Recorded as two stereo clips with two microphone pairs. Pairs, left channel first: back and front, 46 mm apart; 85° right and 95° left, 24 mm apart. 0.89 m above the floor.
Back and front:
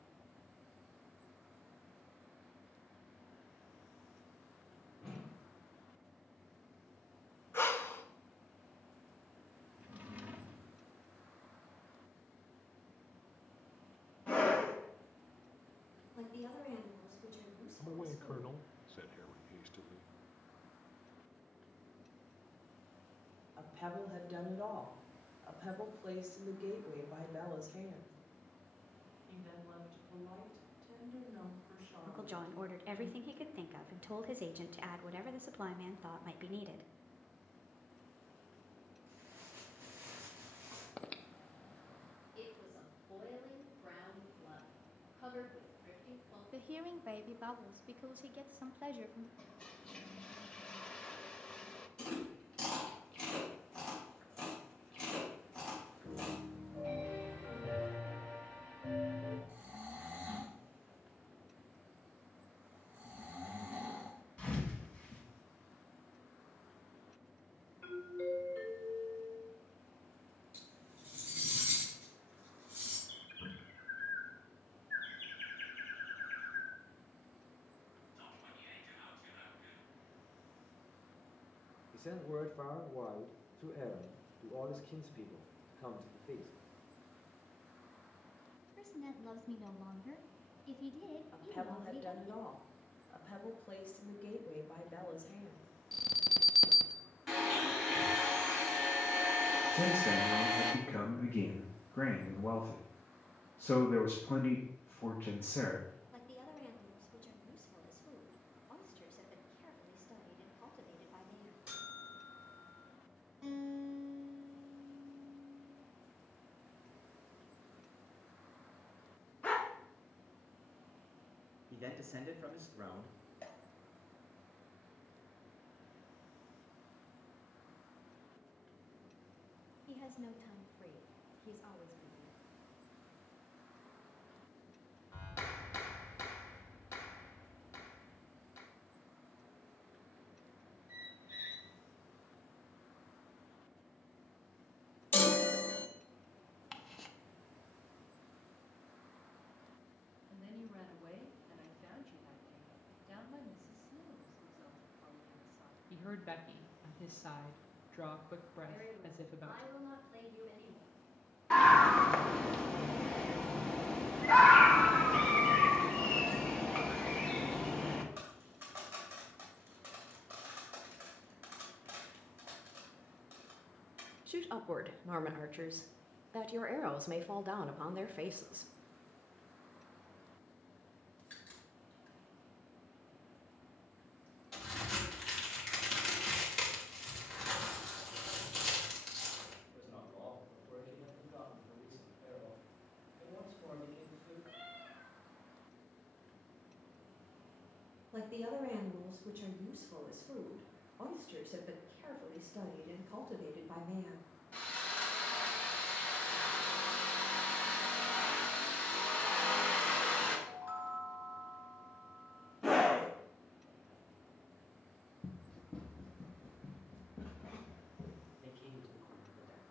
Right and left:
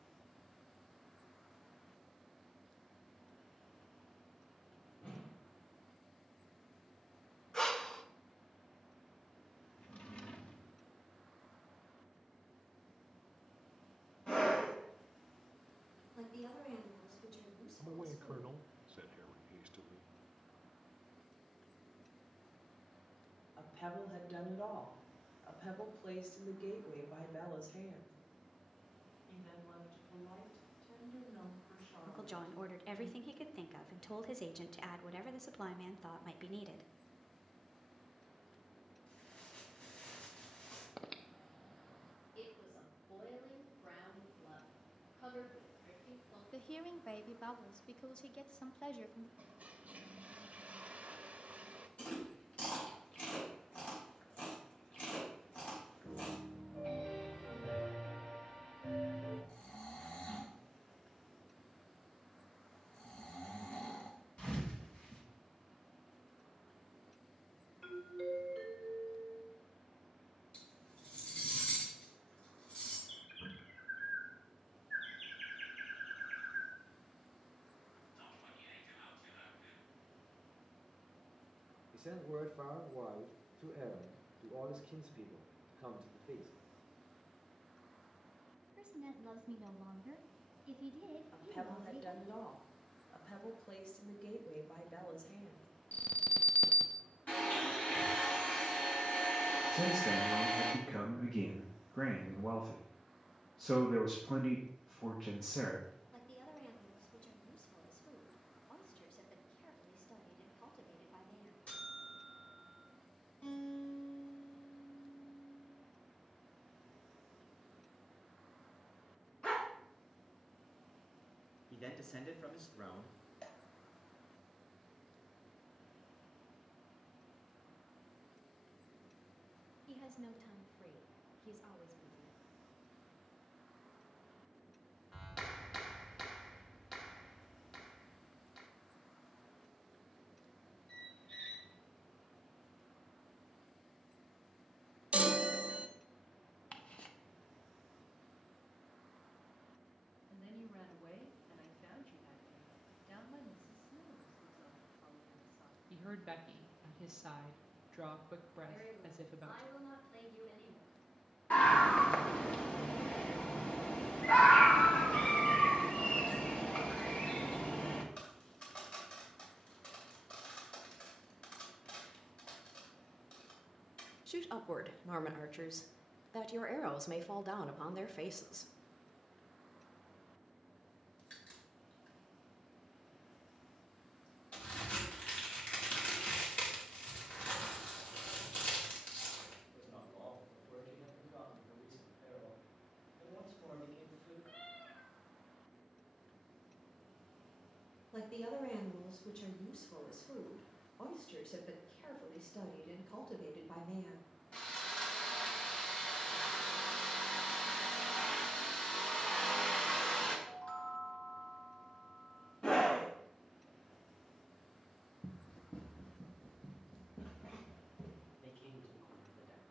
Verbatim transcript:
Like the other animals, which are useful. Come away, Colonel, said Harry hastily. A pebble had done it all. A pebble placed in the gateway by Bella's hand. He then left a polite, tender note for Charlotte. Uncle John ordered everything he could think of and told his agent to add whatever the supply man thought might be needed. It was a boiling, browny flood, covered with drifting foam. The hearing baby bubbles because he gets some pleasure from the... He sent word far and wide through Erin to all his kinspeople to come to the feast. Percinet loves me no longer. If he did, a pebble had done it all. A pebble placed in the gateway by Bella's hand. Since then, Ron had become again grand and wealthy, so there was plenty for Genseric. Like the other animals, which are useful as food, oysters have been carefully studied and cultivated by man. He then descended from his throne He has no time free. He is always busy. And then you ran away, and I found you that day, down by Missus Snow's, exulted Pollyanna softly. He heard Becky, at his side, draw a quick breath as if about to... I will not plague you anymore. Shoot upward, Norman archers, that your arrows may fall down upon their faces. It was not long before she had forgotten her recent peril, and once more became food. Like the other animals, which are useful as food, oysters have been carefully studied and cultivated by man. They came to the corner of the deck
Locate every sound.
5.0 s a whoosh: 95° right, 2 m
7.5 s breathing: 150° right, 0.6 m
9.8 s a drawer: 60° right, 0.8 m
14.3 s a scream: 125° right, 1.9 m
16.1 s a woman speaking: 150° right, 3 m
17.8 s a man speaking: 125° left, 0.6 m
23.6 s a woman speaking: 65° right, 2.5 m
29.3 s a woman speaking: 70° right, 4 m
32.1 s a woman speaking: 20° right, 0.7 m
39.1 s tearing paper: 45° right, 3.5 m
41.0 s breathing: 140° right, 0.5 m
42.4 s a woman speaking: 105° right, 1.9 m
46.5 s a woman speaking: 50° right, 0.6 m
49.4 s a toilet flushing: 115° left, 0.7 m
52.0 s chewing: 110° right, 3 m
56.0 s a piano: 80° right, 4.5 m
59.5 s snoring: 60° right, 1.4 m
64.4 s a thud: 120° right, 1.7 m
67.8 s a doorbell: 140° right, 3.5 m
70.5 s cutlery clinking: 55° right, 4.5 m
73.1 s a bird: 155° right, 1.7 m
78.2 s whispering: 110° right, 5 m
81.9 s a man speaking: 135° left, 0.8 m
88.8 s a woman speaking: 105° left, 1.1 m
91.3 s a woman speaking: 125° right, 1.4 m
95.9 s an alarm: 100° right, 0.6 m
97.3 s a blender: 90° right, 3.5 m
99.7 s a man speaking: 145° right, 1.2 m
106.1 s a woman speaking: 120° right, 1.6 m
111.7 s a buzzer: 70° right, 4 m
113.4 s a guitar: 80° right, 3 m
119.4 s a dog barking: 130° right, 2 m
121.7 s a man speaking: 25° right, 1.6 m
123.4 s dripping: 135° right, 1.1 m
129.9 s a woman speaking: 140° right, 1.2 m
135.1 s a clap: 160° right, 1.4 m
140.9 s a squeak: 40° right, 1.5 m
145.1 s a chime: 135° left, 0.9 m
146.7 s ticking: 95° right, 0.7 m
150.3 s a woman speaking: 85° right, 1.8 m
155.9 s a woman speaking: 170° left, 0.6 m
158.7 s a woman speaking: 40° right, 4 m
161.5 s a scream: 110° right, 1.6 m
168.2 s a dropped coin: 50° right, 2.5 m
174.3 s a woman speaking: 25° right, 0.7 m
181.2 s a crack: 125° right, 2.5 m
184.5 s a crack: 100° right, 2.5 m
189.6 s a man speaking: 125° right, 4 m
194.4 s a cat meowing: 65° right, 1.6 m
198.1 s a woman speaking: 40° right, 1.4 m
204.5 s sawing: 125° right, 1.9 m
210.5 s a chime: 45° right, 1.0 m
212.6 s a scream: 95° right, 0.8 m
215.2 s running footsteps: 110° right, 1.1 m; by 218.3 s 120° right, 3.5 m
218.4 s a man speaking: 85° right, 3 m